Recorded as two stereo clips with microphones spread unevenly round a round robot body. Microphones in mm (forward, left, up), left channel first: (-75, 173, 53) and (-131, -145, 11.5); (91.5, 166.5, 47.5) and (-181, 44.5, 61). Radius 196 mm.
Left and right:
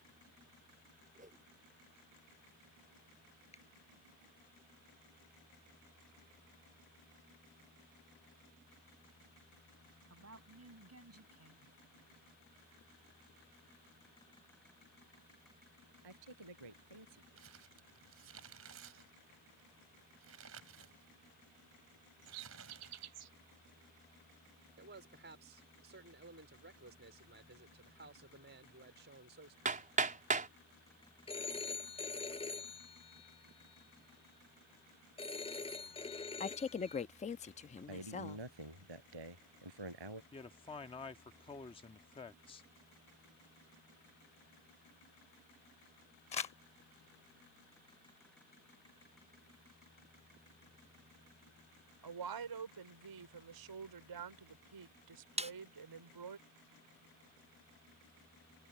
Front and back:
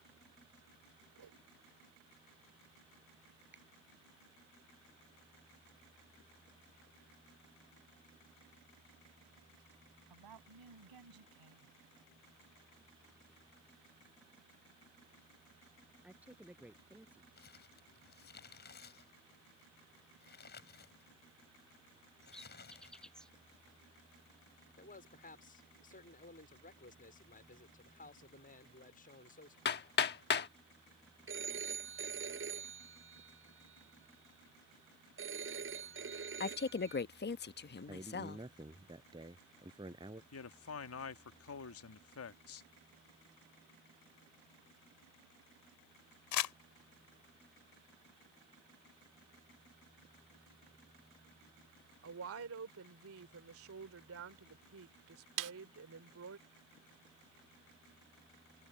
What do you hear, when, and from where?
1.1 s a whoosh: 170° right
3.5 s a finger snap: 150° left
10.1 s a woman speaking: 145° right
16.0 s a woman speaking: 70° right
17.4 s crumpling: 40° right
22.2 s a bird: 65° right
24.8 s a man speaking: 40° right
29.6 s hammering: 35° right
31.3 s a phone ringing: 155° left
36.4 s a woman speaking: 15° left
37.9 s a man speaking: 75° right
40.3 s a man speaking: straight ahead
46.3 s crumpling: 5° left
52.0 s a woman speaking: 105° right
55.4 s a snare drum: 170° right